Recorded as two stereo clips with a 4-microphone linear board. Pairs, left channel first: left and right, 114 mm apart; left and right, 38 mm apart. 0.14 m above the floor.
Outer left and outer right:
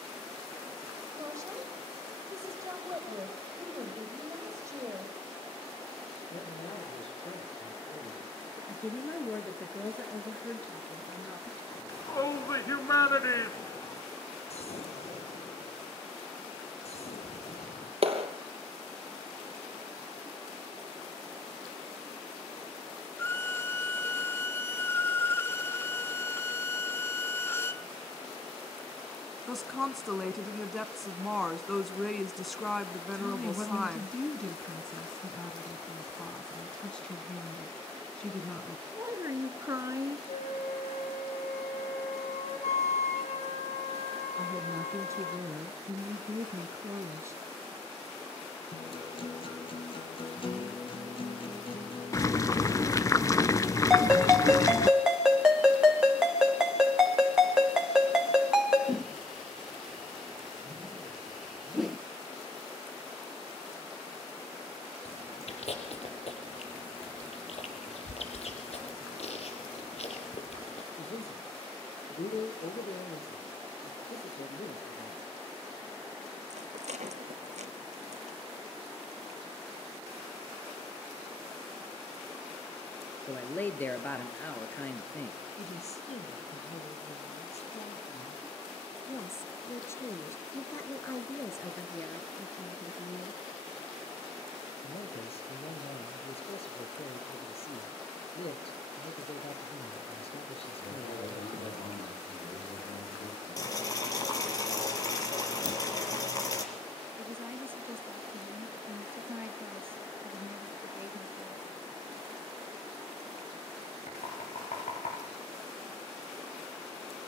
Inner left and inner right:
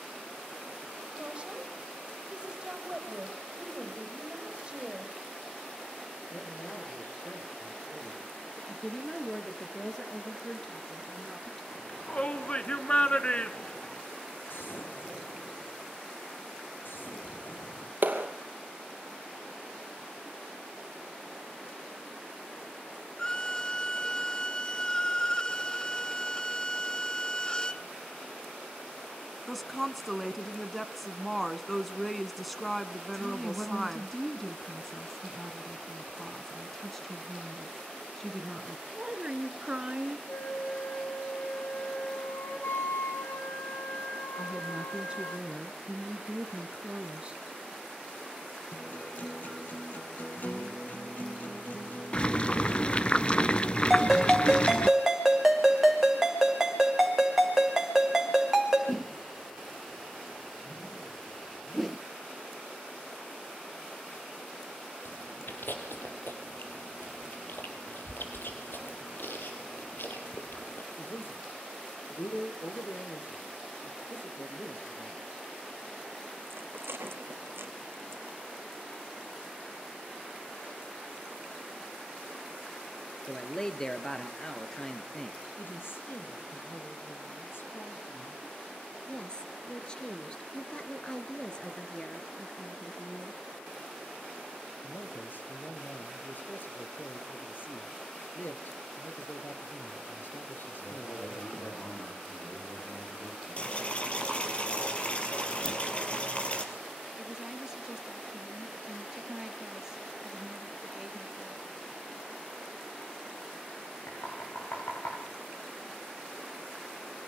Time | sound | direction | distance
1.1 | a woman speaking | 25° right (ahead or behind) | 6.5 m
6.3 | a man speaking | 65° left (ahead or behind) | 6 m
8.7 | a woman speaking | 15° left (ahead or behind) | 2.5 m
11.7 | a shout | 30° left (ahead or behind) | 1.5 m
14.5 | an explosion | 65° left (ahead or behind) | 2 m
18.0 | a clap | 55° right (ahead or behind) | 2.5 m
23.2 | a violin | 20° left (ahead or behind) | 0.7 m
29.5 | a woman speaking | centre (ahead or behind) | 1.1 m
33.1 | a woman speaking | 10° left (ahead or behind) | 1.5 m
38.9 | a woman speaking | 25° right (ahead or behind) | 1.8 m
40.3 | a flute | 75° left (ahead or behind) | 4 m
44.4 | a woman speaking | 25° right (ahead or behind) | 1.3 m
48.7 | a guitar | 50° left (ahead or behind) | 5 m
52.1 | boiling | 30° left (ahead or behind) | 0.6 m
53.9 | a ringtone | 5° right (ahead or behind) | 4.5 m
58.9 | a whoosh | centre (ahead or behind) | 0.7 m
65.0 | chewing | 65° left (ahead or behind) | 5 m
70.9 | a man speaking | 70° left (ahead or behind) | 4.5 m
76.5 | a rattle | 85° right | 1.8 m
83.3 | a man speaking | 15° left (ahead or behind) | 2.5 m
85.6 | a woman speaking | 70° left (ahead or behind) | 4.5 m
89.1 | a woman speaking | 25° left (ahead or behind) | 1.9 m
94.8 | a man speaking | 60° left (ahead or behind) | 2.5 m
100.8 | a man speaking | 80° left | 9.5 m
103.6 | boiling | 30° left (ahead or behind) | 4.5 m
105.7 | a dropped coin | 10° left (ahead or behind) | 0.6 m
107.2 | a woman speaking | 20° right (ahead or behind) | 3 m
114.1 | knocking | 80° left | 9.5 m